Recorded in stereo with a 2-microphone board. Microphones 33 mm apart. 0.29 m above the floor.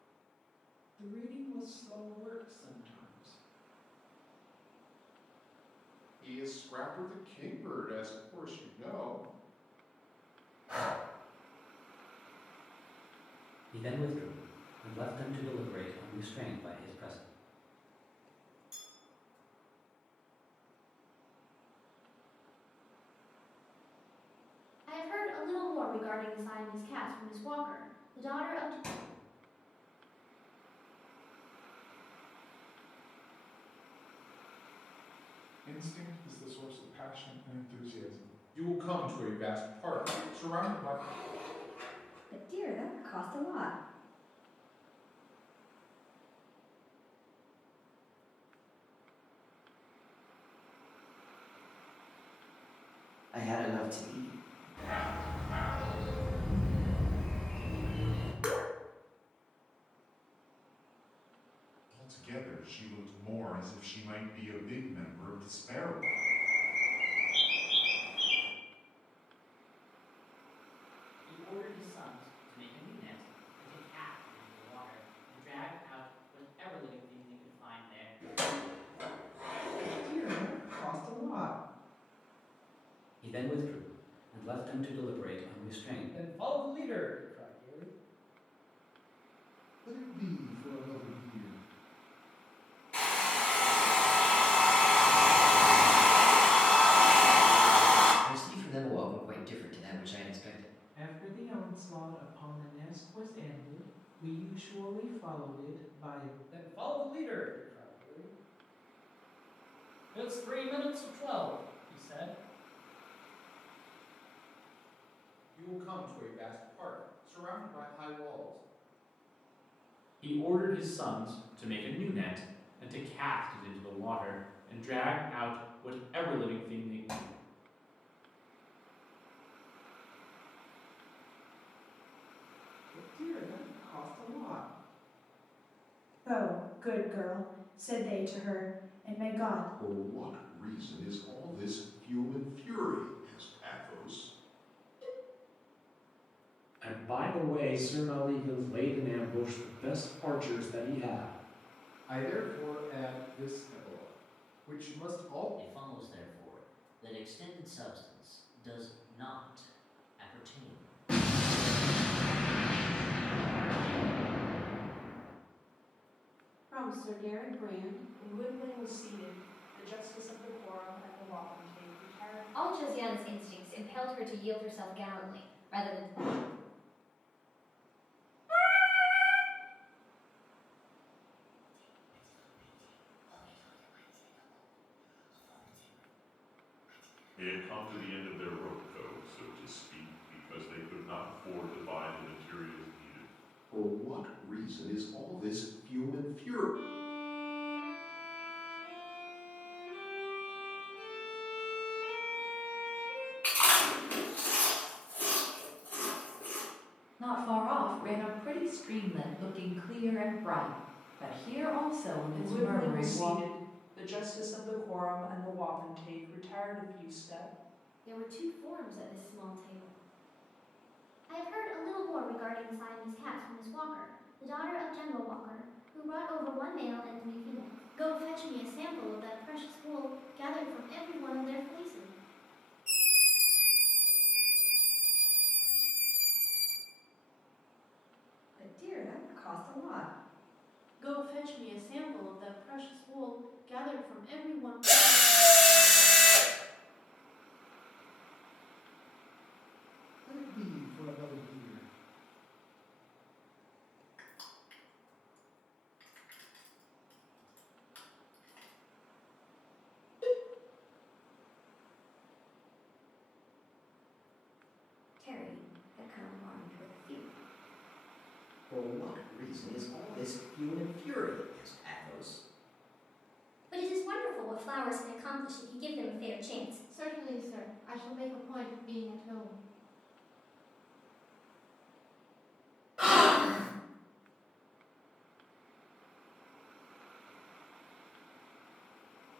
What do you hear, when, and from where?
1.0 s a woman speaking: 30° right (ahead or behind), 1.4 m; by 3.4 s 35° right (ahead or behind), 1.6 m
6.2 s a man speaking: 10° left (ahead or behind), 0.9 m
10.7 s breathing: 40° right (ahead or behind), 1.9 m
13.7 s a man speaking: 35° right (ahead or behind), 1.5 m
18.7 s a bell: 15° right (ahead or behind), 1.7 m
24.9 s a woman speaking: 20° left (ahead or behind), 1.3 m
28.8 s a thud: 20° left (ahead or behind), 1.7 m
35.6 s a man speaking: 35° left (ahead or behind), 1.8 m
38.5 s a man speaking: 10° left (ahead or behind), 1.3 m
39.9 s keys jangling: 65° left (ahead or behind), 2.0 m
42.3 s a woman speaking: 25° left (ahead or behind), 1.0 m
53.3 s a man speaking: 45° right (ahead or behind), 1.2 m
54.8 s a dog barking: 20° left (ahead or behind), 0.8 m
58.4 s dripping: 45° right (ahead or behind), 0.6 m
61.9 s a man speaking: 40° left (ahead or behind), 1.8 m
66.0 s a bird: 10° left (ahead or behind), 0.6 m
71.3 s a man speaking: 25° left (ahead or behind), 1.8 m
78.2 s keys jangling: 70° right (ahead or behind), 1.7 m
79.8 s a woman speaking: 5° right (ahead or behind), 1.0 m
83.2 s a man speaking: 30° left (ahead or behind), 1.0 m
86.1 s a man speaking: 10° right (ahead or behind), 1.6 m
89.8 s a man speaking: 10° left (ahead or behind), 0.9 m
92.9 s a hair dryer: 35° left (ahead or behind), 1.3 m
98.2 s a man speaking: 5° left (ahead or behind), 1.2 m
101.0 s a woman speaking: 45° right (ahead or behind), 1.8 m
106.5 s a man speaking: 5° right (ahead or behind), 1.3 m
110.1 s a man speaking: 30° right (ahead or behind), 1.4 m
115.6 s a man speaking: 25° right (ahead or behind), 1.1 m
120.2 s a man speaking: centre (ahead or behind), 0.9 m
127.1 s a thud: 25° left (ahead or behind), 1.7 m
132.9 s a woman speaking: 55° right (ahead or behind), 1.6 m
136.2 s a woman speaking: 50° right (ahead or behind), 1.9 m
139.8 s a man speaking: 35° right (ahead or behind), 1.8 m
145.0 s a cowbell: 45° left (ahead or behind), 1.6 m
146.8 s a man speaking: 30° left (ahead or behind), 1.1 m
152.1 s a man speaking: 55° left (ahead or behind), 1.6 m
155.6 s a man speaking: 10° left (ahead or behind), 1.5 m
161.1 s an explosion: 40° left (ahead or behind), 1.1 m
166.7 s a woman speaking: 50° left (ahead or behind), 1.6 m
168.2 s a woman speaking: 45° left (ahead or behind), 1.6 m
172.5 s a woman speaking: 40° left (ahead or behind), 1.6 m
176.2 s a thud: 30° left (ahead or behind), 1.2 m
178.5 s singing: 70° left (ahead or behind), 0.9 m
181.7 s whispering: 40° left (ahead or behind), 1.1 m
187.4 s a man speaking: 35° left (ahead or behind), 1.4 m
193.7 s a man speaking: 50° left (ahead or behind), 1.6 m
196.7 s a violin: 70° right (ahead or behind), 1.4 m
203.4 s chewing: 75° left (ahead or behind), 1.3 m
207.2 s a woman speaking: 25° right (ahead or behind), 1.0 m
212.3 s a woman speaking: centre (ahead or behind), 1.4 m
218.1 s a woman speaking: 50° left (ahead or behind), 1.3 m
221.3 s a woman speaking: 10° right (ahead or behind), 1.5 m
227.9 s a woman speaking: centre (ahead or behind), 0.9 m
232.9 s a scream: 10° right (ahead or behind), 1.6 m
238.6 s a woman speaking: 15° right (ahead or behind), 1.5 m
241.0 s a woman speaking: 15° left (ahead or behind), 1.2 m
244.8 s a drill: 5° left (ahead or behind), 0.6 m
250.3 s a man speaking: 20° left (ahead or behind), 0.9 m
254.2 s crushing: 55° left (ahead or behind), 1.2 m
260.2 s a cowbell: 70° left (ahead or behind), 1.3 m
265.2 s a woman speaking: 10° right (ahead or behind), 1.0 m
268.7 s a man speaking: 20° left (ahead or behind), 1.7 m
273.7 s a woman speaking: 15° right (ahead or behind), 1.0 m
276.9 s a woman speaking: 15° left (ahead or behind), 1.1 m
283.0 s a gasp: 20° right (ahead or behind), 1.0 m